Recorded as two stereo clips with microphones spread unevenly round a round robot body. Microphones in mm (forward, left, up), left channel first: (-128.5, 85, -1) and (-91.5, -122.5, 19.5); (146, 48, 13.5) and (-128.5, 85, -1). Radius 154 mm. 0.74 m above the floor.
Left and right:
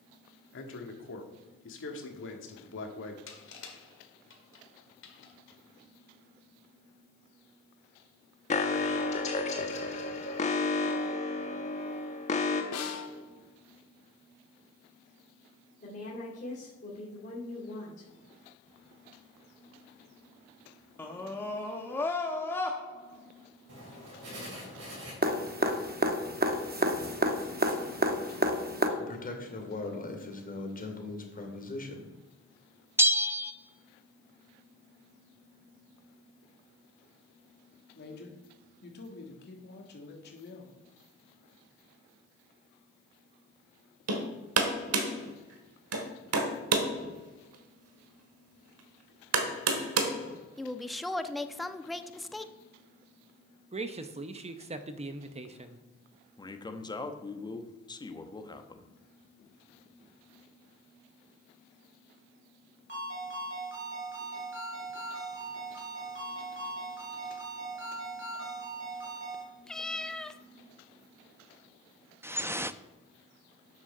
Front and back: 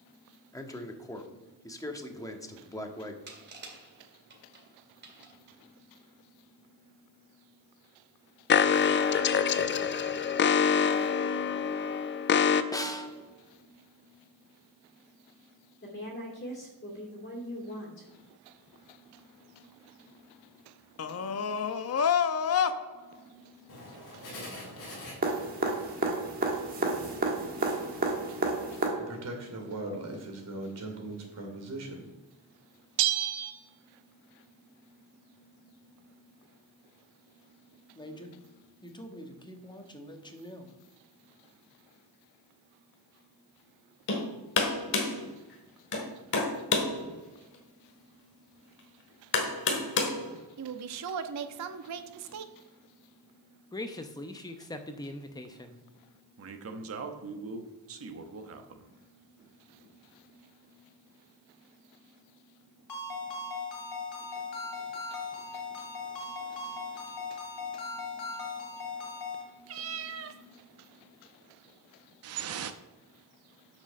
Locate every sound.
0.5 s a man speaking: 70° left, 1.3 m
3.3 s crushing: 120° left, 1.9 m
8.5 s an alarm: 45° left, 0.5 m
12.7 s a snare drum: 70° left, 0.8 m
15.8 s a woman speaking: 45° left, 2.5 m
21.0 s a scream: 25° left, 0.7 m
23.7 s writing: 60° right, 3.5 m
25.2 s dripping: 125° right, 1.2 m
29.0 s a man speaking: 145° left, 2.5 m
33.0 s a bell: 160° right, 0.8 m
38.0 s a man speaking: 65° left, 1.4 m
44.1 s hammering: 65° right, 1.3 m
50.6 s a woman speaking: 175° right, 0.8 m
53.7 s a man speaking: 70° right, 0.5 m
56.4 s a man speaking: 160° left, 1.1 m
62.9 s a ringtone: 25° right, 2.5 m
69.7 s a cat meowing: 165° right, 0.6 m
72.2 s dripping: 160° right, 0.5 m